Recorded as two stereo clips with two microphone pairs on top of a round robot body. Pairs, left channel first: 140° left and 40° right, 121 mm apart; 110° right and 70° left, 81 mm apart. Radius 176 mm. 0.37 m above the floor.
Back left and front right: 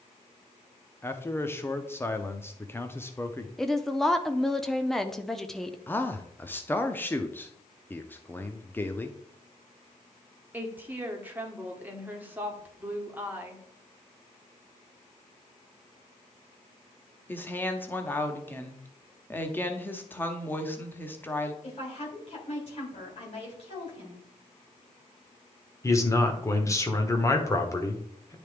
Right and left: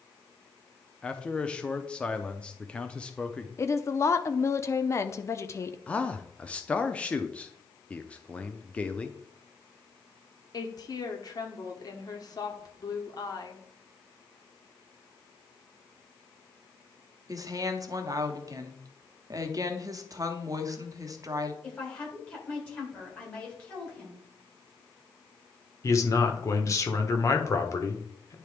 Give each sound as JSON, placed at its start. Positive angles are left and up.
{"t": 1.0, "sound": "a man speaking", "azimuth_deg": 180, "distance_m": 0.9}
{"t": 3.6, "sound": "a woman speaking", "azimuth_deg": -135, "distance_m": 0.8}
{"t": 5.9, "sound": "a man speaking", "azimuth_deg": -175, "distance_m": 0.8}
{"t": 10.5, "sound": "a woman speaking", "azimuth_deg": -105, "distance_m": 1.6}
{"t": 17.3, "sound": "a woman speaking", "azimuth_deg": 75, "distance_m": 1.3}
{"t": 21.6, "sound": "a woman speaking", "azimuth_deg": 175, "distance_m": 3.5}
{"t": 25.8, "sound": "a man speaking", "azimuth_deg": -155, "distance_m": 1.3}